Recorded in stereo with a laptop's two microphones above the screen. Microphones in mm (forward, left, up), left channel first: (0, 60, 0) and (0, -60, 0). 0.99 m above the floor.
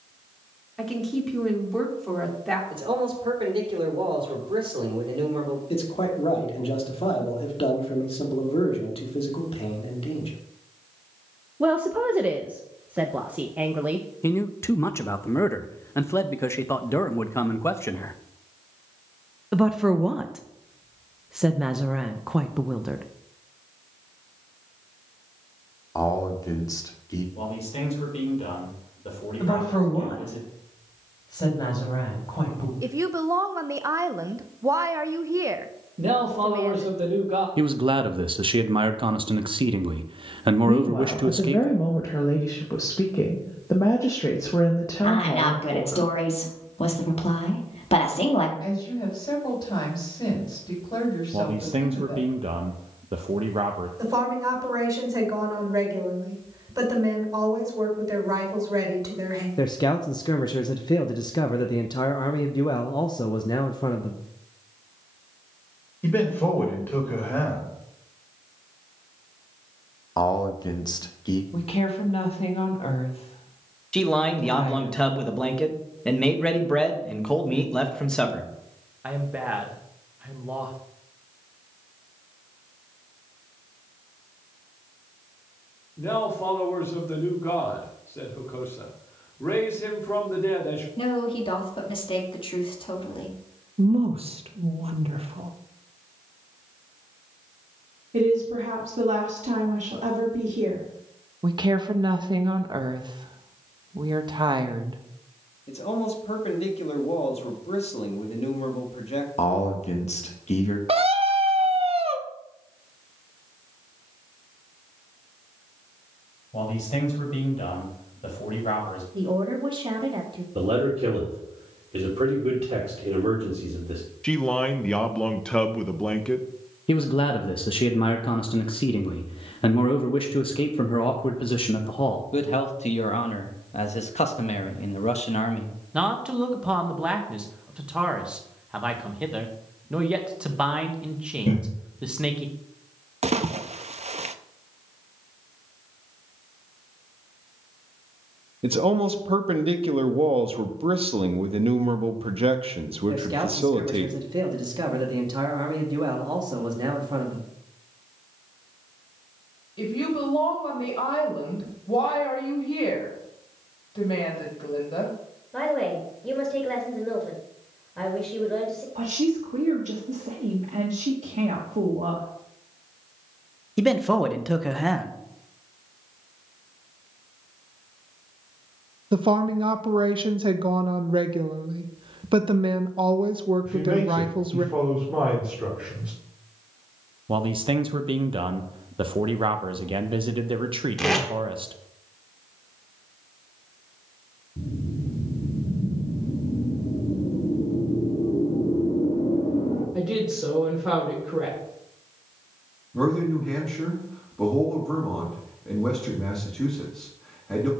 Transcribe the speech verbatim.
I can keep you in work for a thou Its almost perpendicular walls were bristling with innumerable It's quite right and justifiable if done from simple aversion to physical pain and danger. Well, suppose it is, said Blasi angrily. He knew too much about the murder, and fled because she thought Durham would come and question her. But for what? Said Mazarin, quite bewildered. All against Guy. While these things were being done, the forty... But for what? Said Mazarin, quite bewildered. If you belong on the island, why are you here? Now followers of the new god. He was glad of this, as she admired Coniston exceedingly, and moreover Meanwhile, wished to at escape. At the very moment her ladyship was speaking, the magistrates were in the town hall. I'm not good at stories, was the reply. But it seemed like... As you have several times since declared yourself... While these things were being done, the forty robbers... The farming operations had gone on regularly, but the men always worked with their rifles ready to their hands. Their scouts and skirmishers had failed to discover that the entire army of Buell also was now in front of them. He bent forward and took her hand. All against Guy. We care for nothing on earth. She lined the oblong tub with a blanket, and made ready bread and cold meat left from supper. I am bad. I am lost. Now, followers of the new god, said Hokosa, raise him from the dead as... No, he doth but mistake the truth totally. Most wonderful. It is perhaps the last time I shall ever be here. We care for nothing on earth. We are tired. Its almost perpendicular walls were bristling with innumerable projectiles. All against Giger. While these things were being done, the forty robbers... The order was shouted up to... The letter killeth is a pretty good text in emergencies of this. She lined the oblong tub with a blanket. He was glad of this, as she admired Coniston exceedingly, and moreover wished to escape from her awkward position at the hall. Good health to your honor, as is customary in the Russian army. Not to look upon the blackness of Tartarus have I come hither, nor yet to bind in chains the snaky... Its almost perpendicular walls were bristling with innumerable projections, which would facilitate... had failed to discover that the entire army of Buell also was now in front of them. If you belong on the island, why are you here? Demanded Glinda. By the way, you must take lessons in Milton. I wish you would learn to sing. But she's queer just the same, and she can't fool us. He bent forward and took her hand. The farming operations had gone on regularly, but the men always worked with their rifles ready. He follows my instructions. While these things were being done, the forty robbers again visited their retreat in the forest. I did so and found it correct. Northern New Hampshire, the whole of Vermont, and western Massachusetts had no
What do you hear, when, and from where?
0.8 s a woman speaking: centre (ahead or behind), 3 m
2.7 s a man speaking: 45° right (ahead or behind), 3 m
5.7 s a man speaking: 50° left (ahead or behind), 2 m
11.6 s a woman speaking: 15° right (ahead or behind), 0.8 m
14.2 s a man speaking: 20° left (ahead or behind), 0.8 m
19.5 s a woman speaking: 5° right (ahead or behind), 0.6 m
25.9 s a man speaking: 30° left (ahead or behind), 1.8 m
27.4 s a man speaking: 60° left (ahead or behind), 3.5 m
29.4 s a woman speaking: 35° left (ahead or behind), 5.5 m
32.8 s a woman speaking: 25° right (ahead or behind), 0.5 m
36.0 s a man speaking: 65° right (ahead or behind), 1.5 m
37.6 s a man speaking: 45° right (ahead or behind), 0.7 m
40.7 s a woman speaking: 25° left (ahead or behind), 1.2 m
45.0 s a woman speaking: 55° left (ahead or behind), 1.6 m
48.6 s a woman speaking: 40° left (ahead or behind), 5 m
51.3 s a man speaking: 50° right (ahead or behind), 0.6 m
54.0 s a woman speaking: 30° right (ahead or behind), 4.5 m
59.6 s a man speaking: 35° left (ahead or behind), 0.5 m
66.0 s a man speaking: 15° left (ahead or behind), 4 m
70.2 s a man speaking: 35° left (ahead or behind), 1.2 m
71.5 s a woman speaking: 55° left (ahead or behind), 1.5 m
73.9 s a man speaking: 10° left (ahead or behind), 1.0 m
79.0 s a man speaking: 10° right (ahead or behind), 1.2 m
86.0 s a man speaking: 20° left (ahead or behind), 2.5 m
91.0 s a woman speaking: 45° left (ahead or behind), 2 m
93.8 s a woman speaking: 55° right (ahead or behind), 1.2 m
98.1 s a woman speaking: 75° right (ahead or behind), 2.0 m
101.4 s a woman speaking: 40° right (ahead or behind), 1.0 m
105.7 s a man speaking: 60° left (ahead or behind), 1.7 m
109.4 s a man speaking: 65° left (ahead or behind), 1.1 m
110.9 s a scream: 50° right (ahead or behind), 0.9 m
116.5 s a man speaking: 75° left (ahead or behind), 4 m
119.1 s a woman speaking: 40° right (ahead or behind), 2 m
120.5 s a man speaking: 50° right (ahead or behind), 2 m
124.2 s a man speaking: 5° left (ahead or behind), 0.8 m
126.9 s a man speaking: 50° left (ahead or behind), 0.7 m
132.3 s a man speaking: 70° left (ahead or behind), 1.0 m
135.9 s a man speaking: 5° right (ahead or behind), 1.1 m
141.5 s laughter: 70° left (ahead or behind), 1.7 m
143.2 s a splash: 65° right (ahead or behind), 0.5 m
148.6 s a man speaking: 55° right (ahead or behind), 1.0 m
153.1 s a man speaking: 35° right (ahead or behind), 2 m
159.8 s a woman speaking: 45° left (ahead or behind), 5 m
165.5 s a woman speaking: 5° left (ahead or behind), 1.8 m
168.9 s a woman speaking: 80° right, 1.6 m
173.8 s a man speaking: centre (ahead or behind), 0.8 m
179.1 s a woman speaking: 45° right (ahead or behind), 0.6 m
183.7 s a man speaking: 10° right (ahead or behind), 2.5 m
187.3 s a man speaking: 45° right (ahead or behind), 0.6 m
191.0 s tape being pulled: 5° left (ahead or behind), 1.2 m
194.6 s a whoosh: 75° left (ahead or behind), 2.5 m
199.9 s a woman speaking: 5° right (ahead or behind), 3.5 m
202.9 s a man speaking: 5° left (ahead or behind), 1.6 m